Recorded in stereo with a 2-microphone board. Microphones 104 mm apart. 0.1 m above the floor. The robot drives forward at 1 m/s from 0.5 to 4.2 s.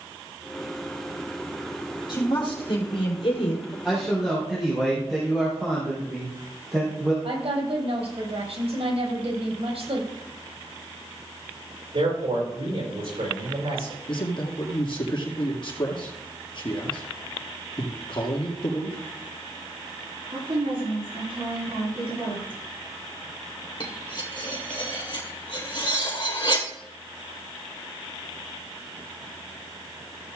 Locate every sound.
2.1 s a woman speaking: 50° left (ahead or behind), 3.5 m; by 3.8 s 65° left (ahead or behind), 3 m
3.9 s a man speaking: 5° right (ahead or behind), 4 m
7.2 s a woman speaking: 65° right (ahead or behind), 3.5 m
11.9 s a man speaking: 65° right (ahead or behind), 6.5 m
14.1 s a man speaking: 50° left (ahead or behind), 2 m
20.3 s a woman speaking: 60° right (ahead or behind), 6.5 m
23.8 s cutlery clinking: 50° left (ahead or behind), 1.8 m